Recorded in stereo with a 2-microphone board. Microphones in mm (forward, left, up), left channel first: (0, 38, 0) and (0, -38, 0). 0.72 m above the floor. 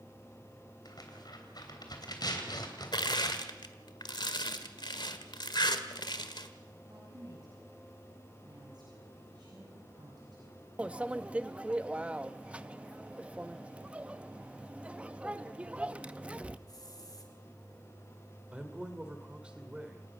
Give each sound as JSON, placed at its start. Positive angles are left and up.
{"t": 0.8, "sound": "tearing paper", "side_deg": 65, "distance_m": 3.0}
{"t": 2.9, "sound": "crushing", "side_deg": 70, "distance_m": 1.6}
{"t": 6.9, "sound": "a woman speaking", "side_deg": -70, "distance_m": 5.5}
{"t": 10.8, "sound": "a microwave", "side_deg": -15, "distance_m": 0.6}
{"t": 16.7, "sound": "a hiss", "side_deg": 55, "distance_m": 2.5}
{"t": 18.5, "sound": "a man speaking", "side_deg": -10, "distance_m": 3.0}